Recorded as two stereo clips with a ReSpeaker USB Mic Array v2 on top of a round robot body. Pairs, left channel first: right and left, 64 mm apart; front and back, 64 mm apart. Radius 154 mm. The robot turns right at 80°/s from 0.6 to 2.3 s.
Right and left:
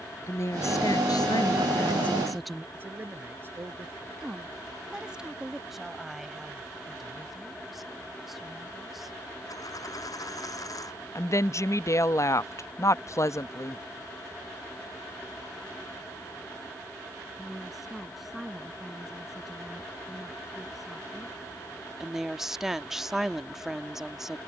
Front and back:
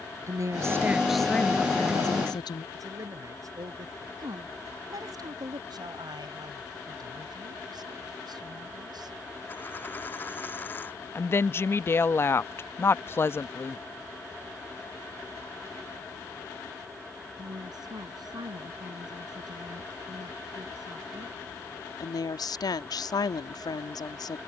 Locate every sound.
0.3 s a woman speaking: 135° right; by 2.6 s straight ahead
2.7 s a man speaking: 145° left
4.2 s a woman speaking: 165° left
5.7 s a woman speaking: 175° left
9.5 s a dropped coin: 60° right
11.2 s a woman speaking: 50° right
17.4 s a woman speaking: 175° left
22.0 s a woman speaking: 5° left